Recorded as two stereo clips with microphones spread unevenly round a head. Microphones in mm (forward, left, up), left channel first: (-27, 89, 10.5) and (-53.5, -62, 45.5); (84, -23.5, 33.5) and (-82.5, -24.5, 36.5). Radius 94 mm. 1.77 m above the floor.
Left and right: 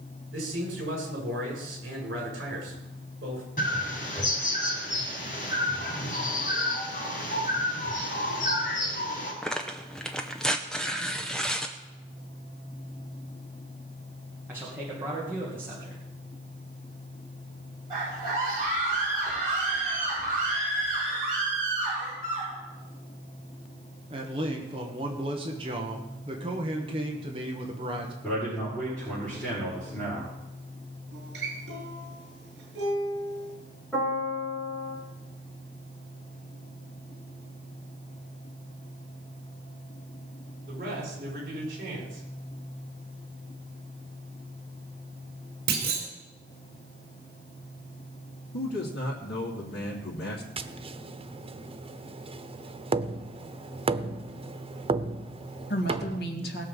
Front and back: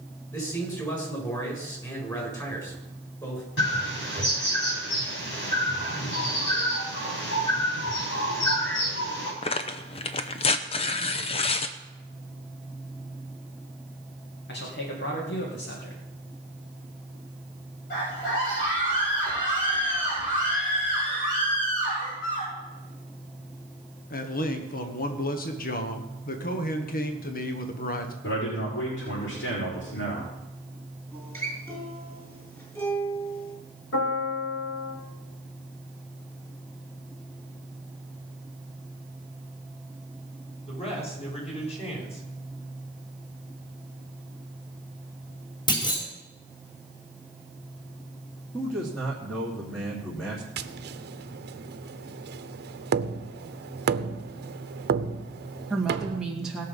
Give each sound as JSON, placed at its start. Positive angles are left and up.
{"t": 0.3, "sound": "a man speaking", "azimuth_deg": -70, "distance_m": 7.0}
{"t": 3.6, "sound": "a bird", "azimuth_deg": 25, "distance_m": 4.0}
{"t": 9.4, "sound": "tearing paper", "azimuth_deg": -25, "distance_m": 0.6}
{"t": 14.5, "sound": "a man speaking", "azimuth_deg": -20, "distance_m": 2.5}
{"t": 17.9, "sound": "a scream", "azimuth_deg": -30, "distance_m": 6.0}
{"t": 24.1, "sound": "a man speaking", "azimuth_deg": -35, "distance_m": 1.5}
{"t": 28.2, "sound": "a man speaking", "azimuth_deg": -10, "distance_m": 6.0}
{"t": 31.1, "sound": "a guitar", "azimuth_deg": -75, "distance_m": 5.5}
{"t": 33.9, "sound": "a piano", "azimuth_deg": -10, "distance_m": 6.0}
{"t": 40.7, "sound": "a man speaking", "azimuth_deg": -55, "distance_m": 7.0}
{"t": 45.7, "sound": "a clunk", "azimuth_deg": -65, "distance_m": 3.5}
{"t": 48.5, "sound": "a man speaking", "azimuth_deg": 85, "distance_m": 2.5}
{"t": 50.6, "sound": "tapping", "azimuth_deg": -155, "distance_m": 0.9}
{"t": 55.7, "sound": "a woman speaking", "azimuth_deg": 95, "distance_m": 2.5}